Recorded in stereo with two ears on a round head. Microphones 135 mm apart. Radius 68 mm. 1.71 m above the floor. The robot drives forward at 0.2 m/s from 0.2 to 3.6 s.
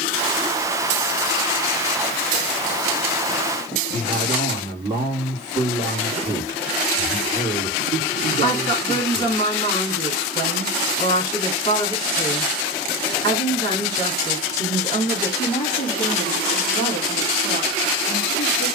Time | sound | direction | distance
3.9 | a man speaking | 20° right (ahead or behind) | 3 m
8.4 | a woman speaking | 25° left (ahead or behind) | 4 m
15.4 | a woman speaking | 35° left (ahead or behind) | 4.5 m